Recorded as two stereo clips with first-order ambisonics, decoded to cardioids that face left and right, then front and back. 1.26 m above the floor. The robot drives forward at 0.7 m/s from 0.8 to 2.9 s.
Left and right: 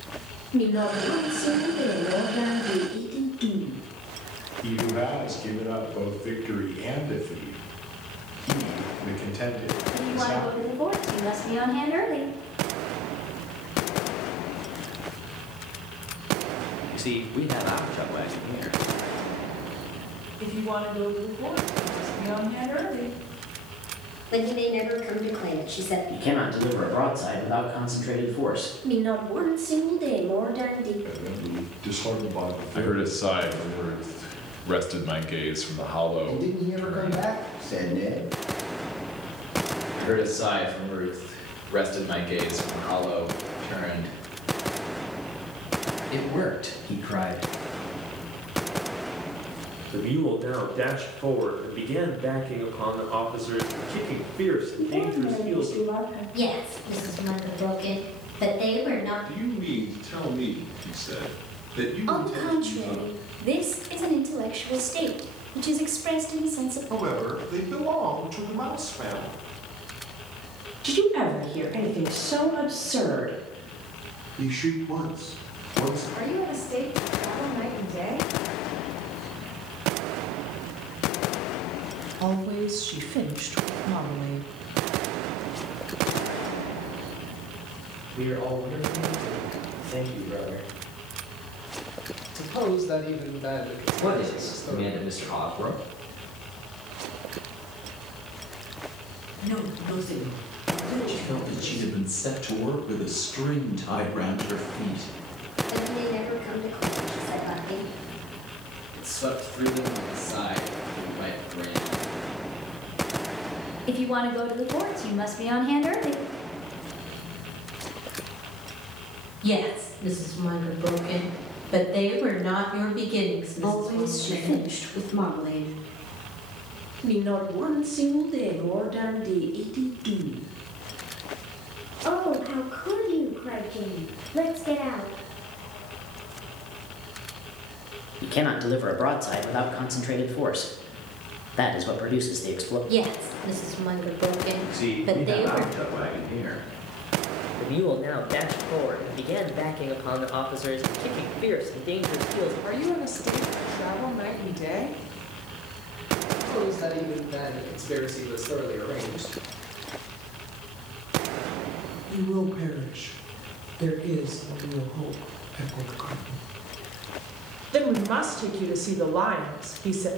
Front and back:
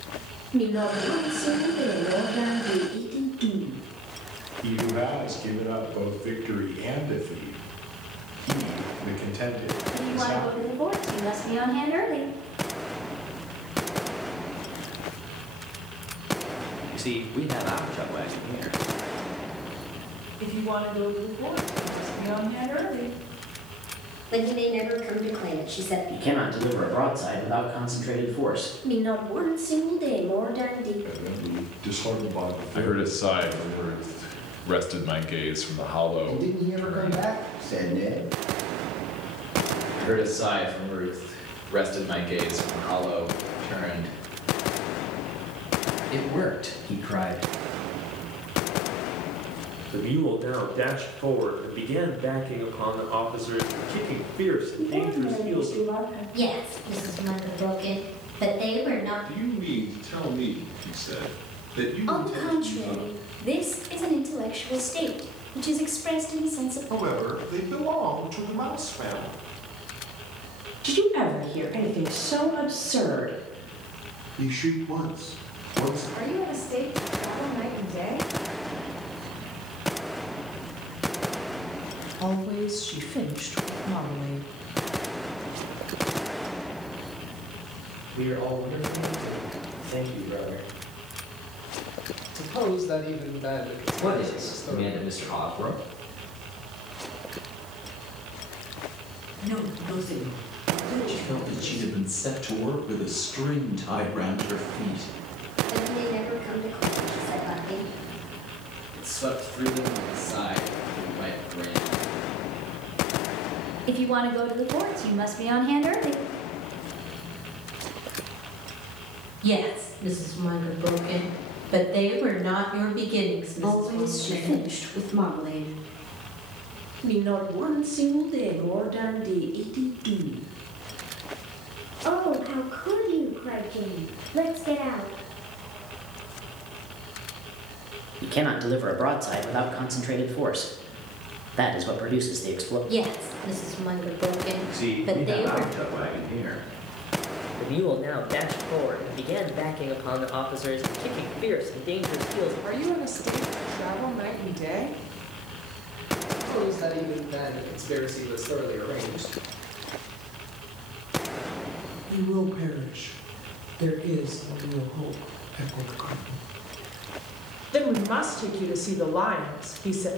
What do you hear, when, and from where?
0.5 s a woman speaking: 80° left, 1.1 m; by 3.8 s 140° left, 1.7 m
4.6 s a man speaking: 165° left, 1.0 m
9.9 s a woman speaking: 145° left, 2 m
16.9 s a man speaking: 100° left, 0.5 m
20.4 s a woman speaking: 150° left, 1.6 m
24.3 s a woman speaking: 90° left, 1.3 m
26.1 s a man speaking: 110° left, 0.8 m
28.8 s a woman speaking: 145° right, 0.9 m
31.0 s a man speaking: straight behind, 1.2 m
32.8 s a man speaking: 25° left, 0.5 m
36.3 s a man speaking: 140° left, 0.9 m
40.0 s a man speaking: 110° left, 2 m
46.1 s a man speaking: 55° left, 1.1 m
49.9 s a man speaking: 160° right, 0.8 m
54.8 s a woman speaking: 115° left, 0.8 m
56.3 s a woman speaking: 130° left, 1.9 m
59.2 s a man speaking: 175° left, 1.9 m
62.1 s a woman speaking: 95° right, 0.7 m
66.9 s a man speaking: 160° right, 0.8 m
70.8 s a woman speaking: 175° right, 1.2 m
74.4 s a man speaking: 165° right, 1.7 m
76.1 s a woman speaking: 115° left, 1.4 m
82.2 s a woman speaking: 85° right, 0.6 m
88.1 s a man speaking: 165° right, 1.4 m
92.3 s a man speaking: 55° left, 0.8 m
94.0 s a man speaking: 50° left, 1.0 m
99.4 s a woman speaking: 75° left, 1.8 m
101.1 s a woman speaking: 75° left, 1.2 m
105.7 s a woman speaking: 100° left, 1.6 m
108.9 s a man speaking: 155° left, 2.0 m
113.9 s a woman speaking: 165° left, 0.5 m
119.4 s a woman speaking: 160° left, 1.8 m
123.6 s a woman speaking: 95° left, 1.3 m
127.0 s a woman speaking: 160° right, 0.9 m
132.0 s a woman speaking: 160° left, 0.6 m
138.2 s a man speaking: 125° left, 0.6 m
142.9 s a woman speaking: 105° right, 0.6 m
144.7 s a man speaking: 110° left, 1.2 m
147.6 s a man speaking: 60° left, 0.5 m
152.6 s a woman speaking: 130° left, 0.6 m
156.3 s a man speaking: 165° left, 1.5 m
162.1 s a woman speaking: 165° right, 1.4 m
167.7 s a woman speaking: 90° right, 0.5 m